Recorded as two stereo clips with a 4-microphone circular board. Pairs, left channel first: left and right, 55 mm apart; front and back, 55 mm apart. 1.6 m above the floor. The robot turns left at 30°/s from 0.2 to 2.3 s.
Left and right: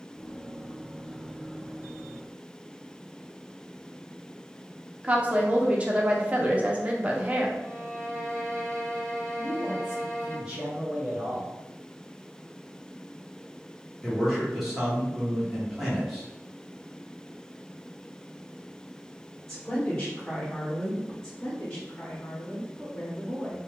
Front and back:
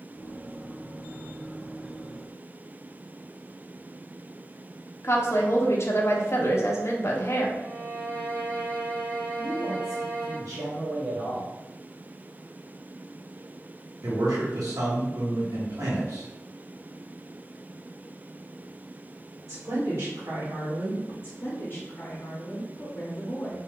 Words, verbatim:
Cocks lay hold of each other by the feathers as men by the hair. You want something generally at all. They worship the sun, moon, and planets. Splendid, she cried heartily. Splendid, she cried heartily. But where the boy?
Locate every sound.
5.0 s a woman speaking: 25° right, 0.6 m
7.6 s a violin: 160° right, 1.8 m
9.4 s a man speaking: 165° right, 1.6 m
14.0 s a man speaking: straight behind, 1.3 m
19.5 s a woman speaking: 170° left, 1.3 m
21.2 s a woman speaking: 25° left, 0.7 m